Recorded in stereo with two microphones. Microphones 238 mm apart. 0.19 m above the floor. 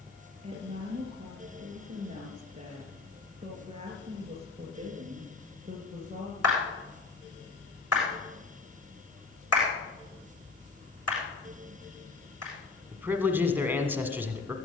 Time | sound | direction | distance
0.4 | a woman speaking | 25° right (ahead or behind) | 3.5 m
6.4 | a clap | 85° left | 8 m
12.9 | a man speaking | 10° right (ahead or behind) | 1.5 m